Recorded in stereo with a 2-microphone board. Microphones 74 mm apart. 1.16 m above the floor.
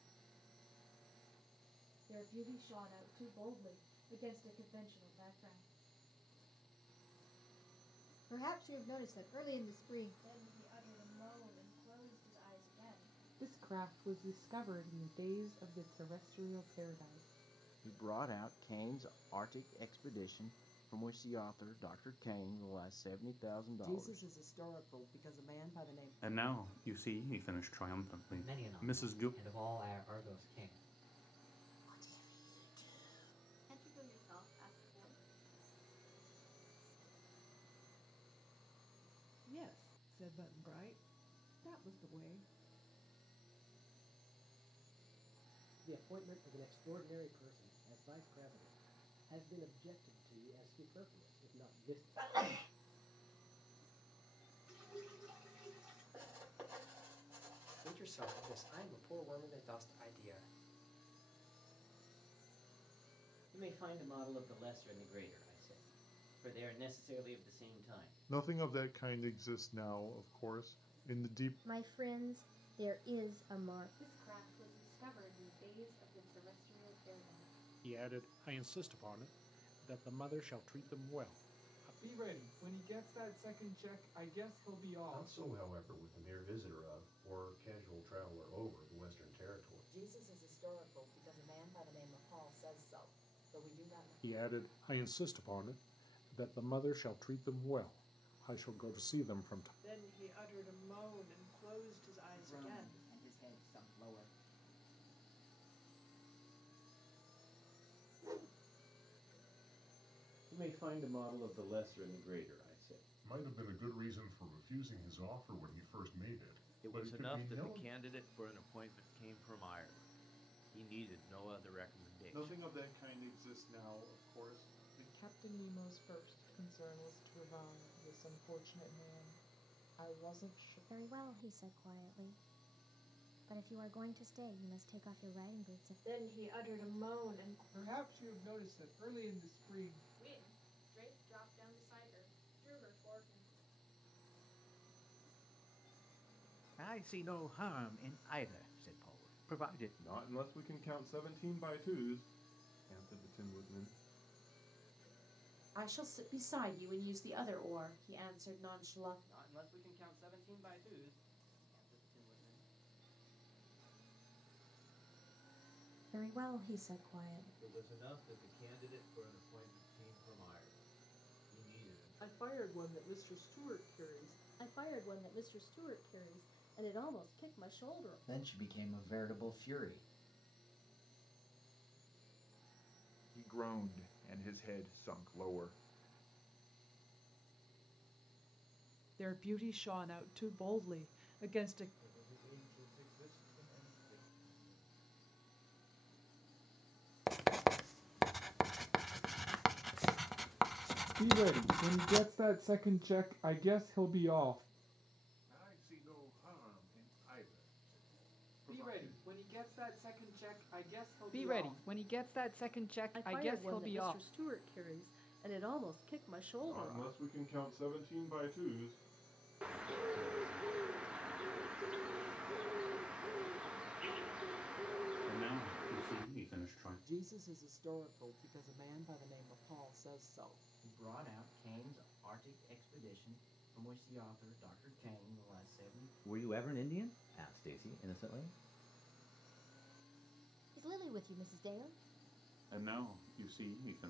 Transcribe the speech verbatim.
Their beauty shone out too boldly against a conventional background. Perhaps you have noticed that early in the spring... Then he uttered a moan and closed his eyes again. This craft was discovered in the days of the terrestrial paradise. He brought out Kane's Arctic Expedition, from which the author, Doctor Kane, will last seventy thousand dollars. Jesus is historical because a man by the name... And now, you see, he finished triumphantly. Many an Missus Goop... And of all our Argos king. Whatever you do... Can't you go yourself? Asked the boy. Yes, said Button Bright. That was the way. The appointment of an extraordinary person as vice president has been objected to as superfluous, if not dis... Think yourself of this. I am a poor worm in the dust idea. You may find a model of the lesser and the greater, I said, for they are necessarily of the same time. Nothing of that kind exists now, of course. In the deep... My friends, there is a mark. This craft was discovered in the days of the terrestrial paradise. He added, I insist upon it, that the mother shall treat them well. Be ready. When he gets that second check, I guess he'll be off. Not so, however, with the mere visitor of, or casual traveler over, the Western Territory. Jesus is historical because a man by the name of Paul says so, though we do not know. He added, I insist upon it, that the mother shall treat them well. I shall go to see them from time. Then he uttered a moan and closed his eyes Groaned, again. And his head sunk lower. You may find a model of the lesser and the greater, I said. Might have been a good reason for refusing his offer when he first made it. It was enough that the candidate for an appointment came from Ireland. He needed no other recommendation. Nothing of that kind exists now, of course. The... Captain Nemo's first concern was to revive this unfortunate man. I wasn't sure. Very well, he said quietly. But if you are going to stay, you must take off your riding boots. And... Then he uttered a moan and... Perhaps you have noticed that early in the spring... Wind, Drake dropped down beside her, drew her toward him. I see no harm in either, said Paul, provided... Not unless we can count seventeen by twos, answered the Tin Woodman. I shall sit beside you and use the other oar, he answered nonchalantly. Not unless we can count seventeen by twos, answered the Tin Woodman. Very well, he said quietly. It was enough that the candidate for an appointment came from Ireland. He needed it. I fired one that Mister Stewart carries. I fired one that Mister Stewart carries, and it almost kicked my shoulder. Then she became a veritable fury. He groaned, and his head sunk lower. Their beauty shone out too boldly against a... Whether the angels exist in any great Be ready. When he gets that second check, I guess he'll be off. I see no harm in either, said Paul. Be ready. When he gets that second check, I guess he'll be, be ready. Off. When he gets that second check, I, I guess he'll be off. Mister Stewart carries, and it almost kicked my shoulder off. Unless we can count seventeen by twos. And now, you see, he finished trying. Jesus is historical because a man by the name of Paul says so. He brought out Kane's Arctic Expedition, from which the author, Doctor Kane, will last seventy. Were you ever an Indian? asked Stacy innocently. Is Lily with you, Missus Dale? And now, you see, he finished.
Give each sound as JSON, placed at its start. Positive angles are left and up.
{"t": 2.1, "sound": "a woman speaking", "side_deg": -50, "distance_m": 2.5}
{"t": 8.3, "sound": "a woman speaking", "side_deg": 65, "distance_m": 0.7}
{"t": 10.2, "sound": "a woman speaking", "side_deg": -50, "distance_m": 2.5}
{"t": 13.4, "sound": "a woman speaking", "side_deg": -65, "distance_m": 0.7}
{"t": 17.8, "sound": "a man speaking", "side_deg": 65, "distance_m": 0.5}
{"t": 23.8, "sound": "a woman speaking", "side_deg": 45, "distance_m": 1.0}
{"t": 26.2, "sound": "a man speaking", "side_deg": 35, "distance_m": 0.7}
{"t": 28.3, "sound": "a man speaking", "side_deg": -30, "distance_m": 5.0}
{"t": 31.9, "sound": "whispering", "side_deg": 70, "distance_m": 1.6}
{"t": 33.7, "sound": "a woman speaking", "side_deg": -15, "distance_m": 2.5}
{"t": 39.5, "sound": "a woman speaking", "side_deg": 0, "distance_m": 0.9}
{"t": 45.9, "sound": "a man speaking", "side_deg": -80, "distance_m": 0.9}
{"t": 52.2, "sound": "a sneeze", "side_deg": -65, "distance_m": 2.5}
{"t": 54.7, "sound": "dripping", "side_deg": -15, "distance_m": 5.5}
{"t": 56.1, "sound": "writing", "side_deg": -25, "distance_m": 4.5}
{"t": 57.8, "sound": "a man speaking", "side_deg": 0, "distance_m": 2.5}
{"t": 63.5, "sound": "a man speaking", "side_deg": -25, "distance_m": 3.0}
{"t": 68.3, "sound": "a man speaking", "side_deg": 50, "distance_m": 0.6}
{"t": 71.7, "sound": "a woman speaking", "side_deg": -75, "distance_m": 0.9}
{"t": 74.0, "sound": "a woman speaking", "side_deg": -40, "distance_m": 3.0}
{"t": 77.8, "sound": "a man speaking", "side_deg": -10, "distance_m": 0.6}
{"t": 82.0, "sound": "a man speaking", "side_deg": -55, "distance_m": 3.0}
{"t": 85.1, "sound": "a man speaking", "side_deg": -25, "distance_m": 3.5}
{"t": 89.9, "sound": "a woman speaking", "side_deg": -35, "distance_m": 5.0}
{"t": 94.2, "sound": "a man speaking", "side_deg": 65, "distance_m": 0.7}
{"t": 99.8, "sound": "a woman speaking", "side_deg": 0, "distance_m": 2.5}
{"t": 102.3, "sound": "a man speaking", "side_deg": 40, "distance_m": 1.8}
{"t": 108.2, "sound": "a whoosh", "side_deg": -50, "distance_m": 1.0}
{"t": 110.5, "sound": "a man speaking", "side_deg": -40, "distance_m": 1.3}
{"t": 113.2, "sound": "a man speaking", "side_deg": -75, "distance_m": 2.0}
{"t": 116.8, "sound": "a man speaking", "side_deg": 10, "distance_m": 0.7}
{"t": 122.3, "sound": "a man speaking", "side_deg": -45, "distance_m": 2.5}
{"t": 125.1, "sound": "a woman speaking", "side_deg": 75, "distance_m": 1.2}
{"t": 130.9, "sound": "a woman speaking", "side_deg": -60, "distance_m": 0.6}
{"t": 136.1, "sound": "a woman speaking", "side_deg": -45, "distance_m": 3.5}
{"t": 137.7, "sound": "a woman speaking", "side_deg": -65, "distance_m": 2.5}
{"t": 140.2, "sound": "a woman speaking", "side_deg": -5, "distance_m": 3.5}
{"t": 146.8, "sound": "a man speaking", "side_deg": 15, "distance_m": 0.5}
{"t": 150.0, "sound": "a man speaking", "side_deg": 35, "distance_m": 1.0}
{"t": 155.8, "sound": "a woman speaking", "side_deg": -50, "distance_m": 1.8}
{"t": 159.2, "sound": "a man speaking", "side_deg": -25, "distance_m": 2.5}
{"t": 166.1, "sound": "a woman speaking", "side_deg": -45, "distance_m": 1.2}
{"t": 167.6, "sound": "a man speaking", "side_deg": -30, "distance_m": 4.0}
{"t": 172.2, "sound": "a woman speaking", "side_deg": 50, "distance_m": 1.4}
{"t": 174.6, "sound": "a woman speaking", "side_deg": 90, "distance_m": 1.1}
{"t": 178.3, "sound": "a man speaking", "side_deg": 75, "distance_m": 1.6}
{"t": 183.3, "sound": "a man speaking", "side_deg": 30, "distance_m": 0.8}
{"t": 189.2, "sound": "a woman speaking", "side_deg": -10, "distance_m": 0.6}
{"t": 192.0, "sound": "a man speaking", "side_deg": -50, "distance_m": 3.5}
{"t": 197.3, "sound": "writing", "side_deg": 0, "distance_m": 0.6}
{"t": 201.2, "sound": "a man speaking", "side_deg": -60, "distance_m": 0.7}
{"t": 205.5, "sound": "a man speaking", "side_deg": -15, "distance_m": 2.5}
{"t": 208.7, "sound": "a man speaking", "side_deg": -40, "distance_m": 3.5}
{"t": 211.3, "sound": "a man speaking", "side_deg": 15, "distance_m": 0.5}
{"t": 213.1, "sound": "a woman speaking", "side_deg": -20, "distance_m": 0.7}
{"t": 216.6, "sound": "a man speaking", "side_deg": 0, "distance_m": 3.0}
{"t": 219.6, "sound": "a bird", "side_deg": -15, "distance_m": 0.7}
{"t": 225.3, "sound": "a man speaking", "side_deg": 5, "distance_m": 2.0}
{"t": 227.1, "sound": "a woman speaking", "side_deg": -55, "distance_m": 1.0}
{"t": 230.8, "sound": "a man speaking", "side_deg": -25, "distance_m": 4.0}
{"t": 236.2, "sound": "a man speaking", "side_deg": 30, "distance_m": 0.6}
{"t": 240.8, "sound": "a woman speaking", "side_deg": -75, "distance_m": 0.8}
{"t": 242.7, "sound": "a man speaking", "side_deg": -85, "distance_m": 1.0}